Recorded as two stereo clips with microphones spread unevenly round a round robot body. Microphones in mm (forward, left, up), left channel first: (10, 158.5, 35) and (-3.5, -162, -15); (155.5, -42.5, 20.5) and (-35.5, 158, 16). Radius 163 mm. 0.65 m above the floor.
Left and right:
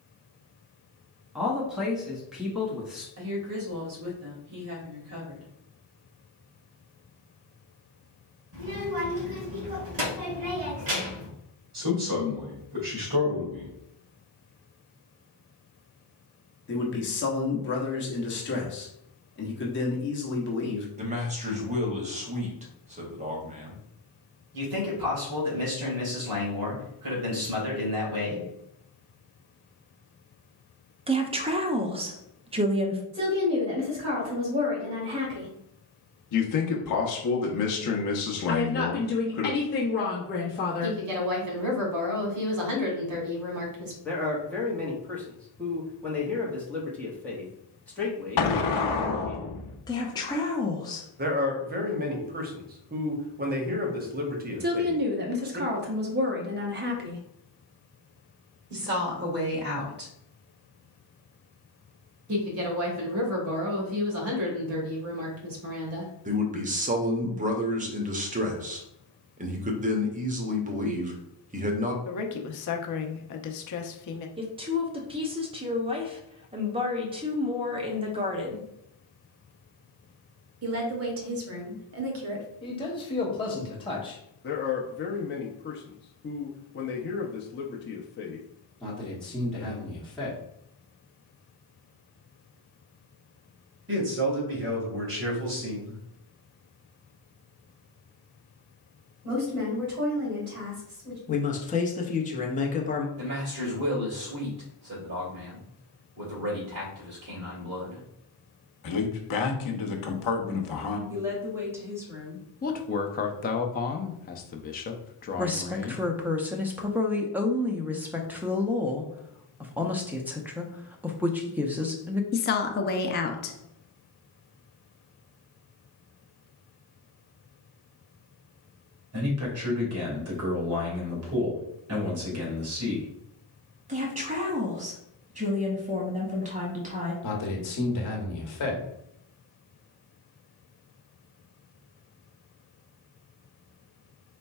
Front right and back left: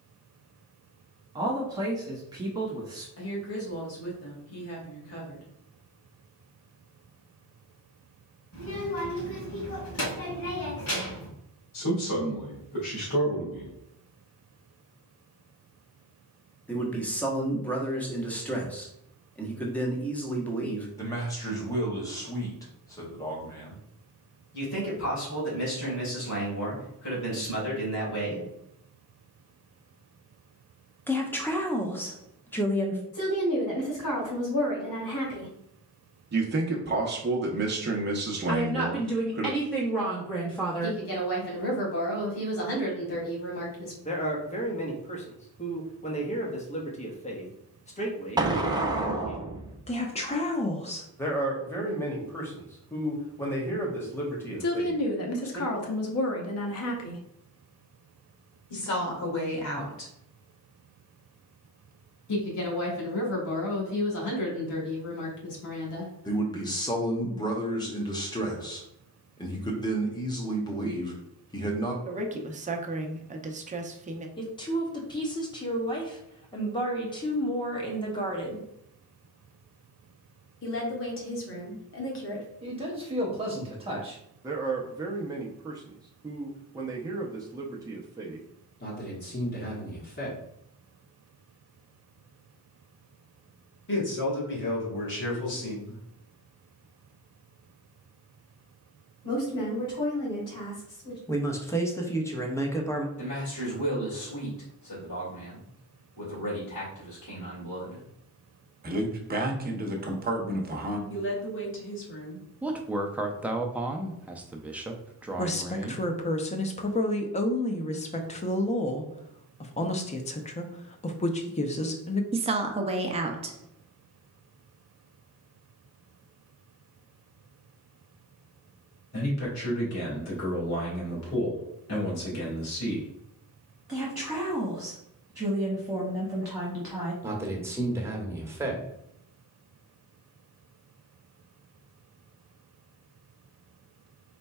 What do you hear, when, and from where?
1.4 s a man speaking: 165° right, 1.2 m
3.2 s a woman speaking: 70° right, 1.8 m
8.5 s a child speaking: 80° right, 2.5 m
11.7 s a man speaking: 65° right, 2 m
16.7 s a man speaking: 35° left, 1.1 m
21.0 s a man speaking: 115° right, 1.1 m
24.5 s a man speaking: 80° right, 2.5 m
31.1 s a woman speaking: 125° right, 0.5 m
33.1 s a woman speaking: 40° right, 2 m
36.3 s a man speaking: 100° left, 0.8 m
38.5 s a woman speaking: 40° left, 1.1 m
40.8 s a woman speaking: 85° right, 1.6 m
44.0 s a man speaking: 10° right, 1.1 m
48.4 s an explosion: 60° left, 0.8 m
49.9 s a woman speaking: 5° left, 0.6 m
51.2 s a man speaking: 125° right, 0.8 m
54.6 s a woman speaking: 50° right, 0.8 m
58.7 s a woman speaking: 40° right, 1.9 m
62.3 s a woman speaking: 55° right, 1.7 m
66.2 s a man speaking: 110° right, 0.7 m
72.0 s a woman speaking: 80° left, 0.8 m
74.4 s a woman speaking: 100° right, 0.8 m
80.6 s a woman speaking: 80° right, 1.1 m
82.6 s a man speaking: 160° left, 1.2 m
84.4 s a man speaking: 80° left, 0.7 m
88.8 s a man speaking: 5° right, 1.3 m
93.9 s a man speaking: 75° right, 1.7 m
99.2 s a woman speaking: 40° right, 2 m
101.3 s a man speaking: 25° left, 0.9 m
103.2 s a man speaking: 50° right, 2.5 m
108.8 s a man speaking: 85° left, 1.0 m
111.1 s a woman speaking: 20° right, 1.2 m
112.6 s a man speaking: 60° left, 0.5 m
115.4 s a woman speaking: 40° right, 0.5 m
122.3 s a woman speaking: 115° left, 0.6 m
129.1 s a man speaking: 65° right, 1.9 m
133.9 s a woman speaking: 140° right, 0.9 m
137.2 s a man speaking: 55° left, 1.4 m